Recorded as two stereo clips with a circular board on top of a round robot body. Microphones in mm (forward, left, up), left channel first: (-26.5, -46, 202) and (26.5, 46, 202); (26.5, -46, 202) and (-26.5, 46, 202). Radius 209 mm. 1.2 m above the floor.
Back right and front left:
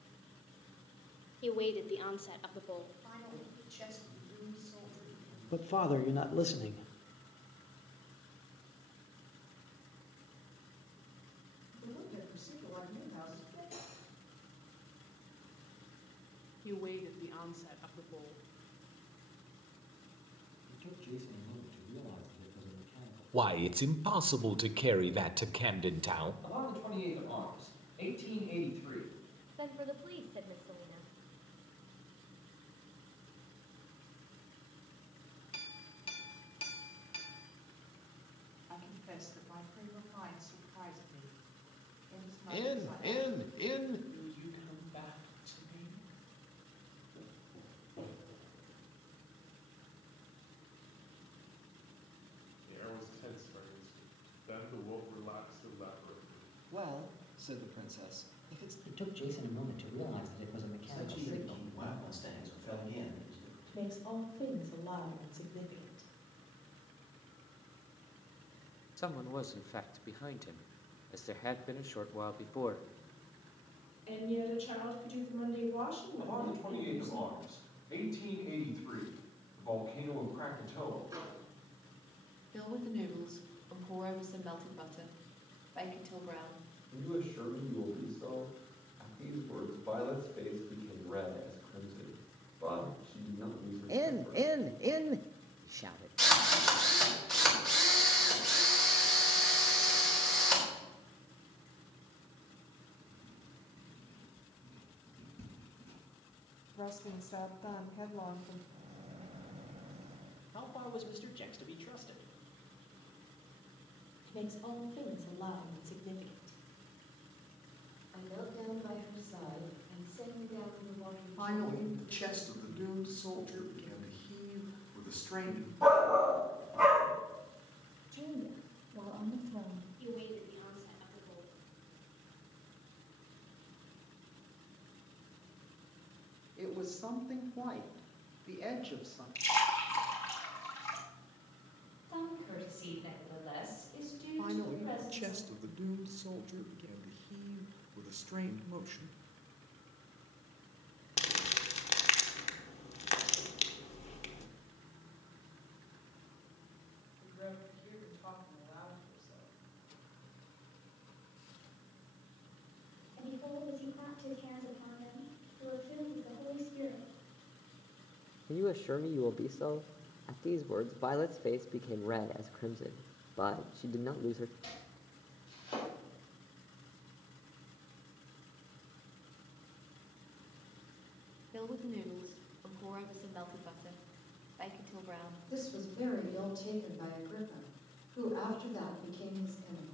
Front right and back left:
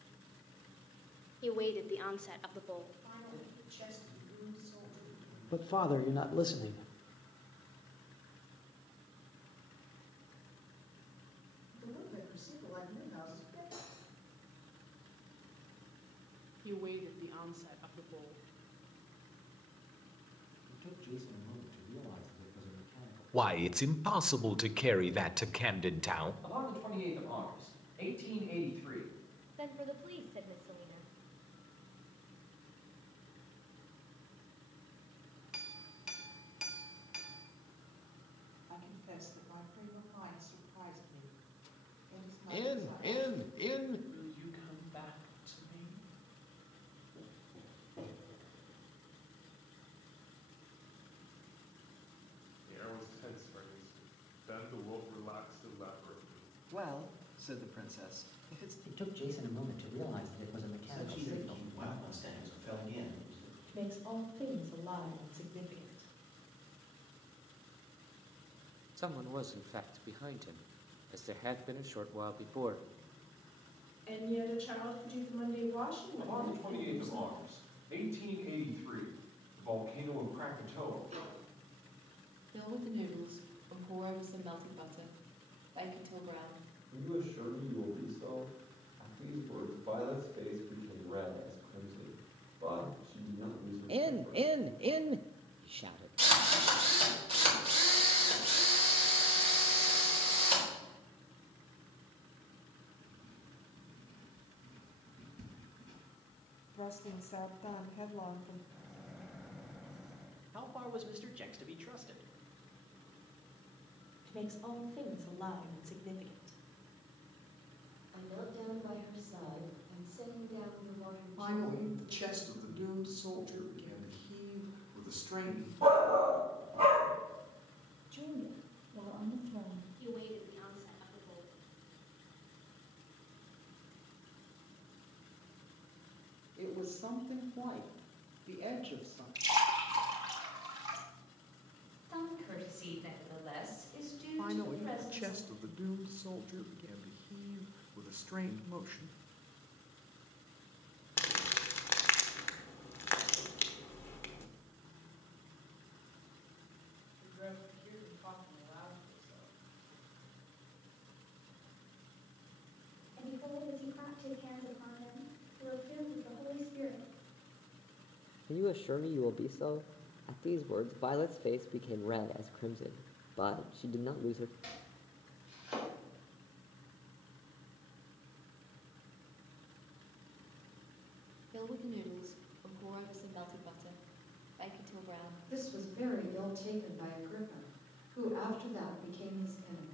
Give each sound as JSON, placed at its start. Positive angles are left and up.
{"t": 1.4, "sound": "a woman speaking", "azimuth_deg": -110, "distance_m": 1.2}
{"t": 3.0, "sound": "a man speaking", "azimuth_deg": 150, "distance_m": 5.5}
{"t": 5.5, "sound": "a man speaking", "azimuth_deg": -110, "distance_m": 0.5}
{"t": 11.7, "sound": "a man speaking", "azimuth_deg": -125, "distance_m": 6.5}
{"t": 13.7, "sound": "cutlery clinking", "azimuth_deg": -110, "distance_m": 2.5}
{"t": 16.6, "sound": "a woman speaking", "azimuth_deg": 175, "distance_m": 0.9}
{"t": 20.7, "sound": "a man speaking", "azimuth_deg": -120, "distance_m": 2.5}
{"t": 23.3, "sound": "a man speaking", "azimuth_deg": 35, "distance_m": 0.8}
{"t": 26.4, "sound": "a man speaking", "azimuth_deg": -135, "distance_m": 5.5}
{"t": 29.6, "sound": "a woman speaking", "azimuth_deg": 100, "distance_m": 1.0}
{"t": 35.5, "sound": "a clink", "azimuth_deg": -155, "distance_m": 1.1}
{"t": 38.7, "sound": "a woman speaking", "azimuth_deg": 145, "distance_m": 3.5}
{"t": 42.5, "sound": "a man speaking", "azimuth_deg": -90, "distance_m": 1.1}
{"t": 44.1, "sound": "a woman speaking", "azimuth_deg": -130, "distance_m": 3.0}
{"t": 47.1, "sound": "footsteps", "azimuth_deg": -160, "distance_m": 5.0}
{"t": 52.7, "sound": "a man speaking", "azimuth_deg": -120, "distance_m": 1.8}
{"t": 56.7, "sound": "a man speaking", "azimuth_deg": 45, "distance_m": 1.3}
{"t": 58.9, "sound": "a man speaking", "azimuth_deg": -125, "distance_m": 2.5}
{"t": 60.9, "sound": "a man speaking", "azimuth_deg": -170, "distance_m": 5.5}
{"t": 63.6, "sound": "a woman speaking", "azimuth_deg": -170, "distance_m": 3.5}
{"t": 69.0, "sound": "a man speaking", "azimuth_deg": 180, "distance_m": 0.6}
{"t": 74.1, "sound": "a woman speaking", "azimuth_deg": -140, "distance_m": 4.5}
{"t": 76.2, "sound": "a man speaking", "azimuth_deg": -175, "distance_m": 6.0}
{"t": 81.1, "sound": "a microwave", "azimuth_deg": 120, "distance_m": 3.0}
{"t": 82.5, "sound": "a woman speaking", "azimuth_deg": 155, "distance_m": 2.5}
{"t": 86.9, "sound": "a man speaking", "azimuth_deg": 160, "distance_m": 5.0}
{"t": 93.9, "sound": "a man speaking", "azimuth_deg": 115, "distance_m": 0.5}
{"t": 96.2, "sound": "a drill", "azimuth_deg": 155, "distance_m": 4.0}
{"t": 103.1, "sound": "writing", "azimuth_deg": 175, "distance_m": 6.0}
{"t": 106.7, "sound": "a woman speaking", "azimuth_deg": -90, "distance_m": 0.9}
{"t": 108.7, "sound": "a microwave", "azimuth_deg": 35, "distance_m": 0.8}
{"t": 110.5, "sound": "a man speaking", "azimuth_deg": -160, "distance_m": 1.7}
{"t": 114.2, "sound": "a woman speaking", "azimuth_deg": -145, "distance_m": 2.5}
{"t": 118.1, "sound": "a woman speaking", "azimuth_deg": 170, "distance_m": 5.0}
{"t": 121.4, "sound": "a man speaking", "azimuth_deg": 165, "distance_m": 3.5}
{"t": 125.8, "sound": "a shout", "azimuth_deg": 145, "distance_m": 3.5}
{"t": 128.1, "sound": "a woman speaking", "azimuth_deg": 120, "distance_m": 2.5}
{"t": 130.0, "sound": "a woman speaking", "azimuth_deg": -125, "distance_m": 4.5}
{"t": 136.6, "sound": "a woman speaking", "azimuth_deg": 150, "distance_m": 2.5}
{"t": 139.3, "sound": "a splash", "azimuth_deg": 175, "distance_m": 1.4}
{"t": 142.1, "sound": "a woman speaking", "azimuth_deg": -155, "distance_m": 6.5}
{"t": 144.4, "sound": "a man speaking", "azimuth_deg": 45, "distance_m": 0.7}
{"t": 151.2, "sound": "crumpling", "azimuth_deg": -130, "distance_m": 1.1}
{"t": 157.2, "sound": "a woman speaking", "azimuth_deg": -175, "distance_m": 5.5}
{"t": 163.2, "sound": "a woman speaking", "azimuth_deg": -135, "distance_m": 6.0}
{"t": 168.5, "sound": "a man speaking", "azimuth_deg": -70, "distance_m": 0.5}
{"t": 174.6, "sound": "chopping", "azimuth_deg": -160, "distance_m": 4.0}
{"t": 181.5, "sound": "a woman speaking", "azimuth_deg": 135, "distance_m": 2.0}
{"t": 185.5, "sound": "a woman speaking", "azimuth_deg": -175, "distance_m": 5.0}